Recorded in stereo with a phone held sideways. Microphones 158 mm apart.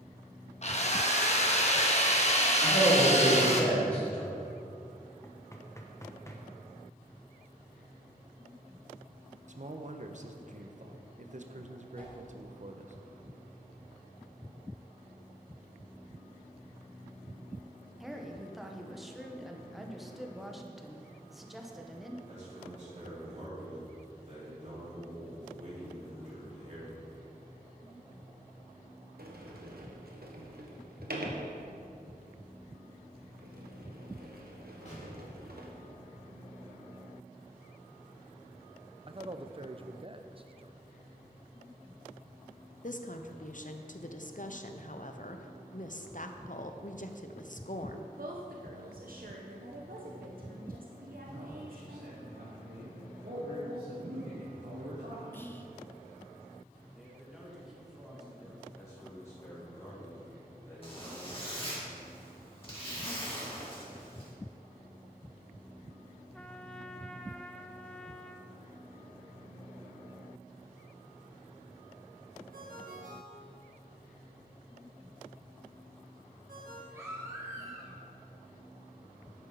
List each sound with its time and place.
0.6 s a drill: 45° left (ahead or behind), 1.1 m
2.6 s a man speaking: 10° left (ahead or behind), 3.5 m
5.2 s knocking: 20° left (ahead or behind), 0.9 m
9.5 s a man speaking: 50° right (ahead or behind), 0.8 m
12.0 s a whoosh: 10° left (ahead or behind), 4 m
18.0 s a woman speaking: centre (ahead or behind), 1.0 m
22.3 s a man speaking: 50° right (ahead or behind), 4 m
29.2 s a sliding door: 80° right, 1.2 m
34.9 s an explosion: 50° left (ahead or behind), 2.5 m
39.1 s a man speaking: 35° right (ahead or behind), 0.5 m
42.8 s a woman speaking: 55° left (ahead or behind), 0.7 m
48.2 s a woman speaking: 70° right (ahead or behind), 0.9 m
51.1 s a man speaking: 80° right, 3 m
55.3 s whispering: 15° left (ahead or behind), 0.7 m
57.0 s a man speaking: 5° right (ahead or behind), 2 m
58.8 s a man speaking: 20° left (ahead or behind), 1.4 m
60.8 s a zipper: 35° left (ahead or behind), 2.5 m
66.3 s a trumpet: 5° left (ahead or behind), 0.5 m
72.5 s a ringtone: 60° right (ahead or behind), 2 m
76.9 s a baby crying: 20° right (ahead or behind), 1.8 m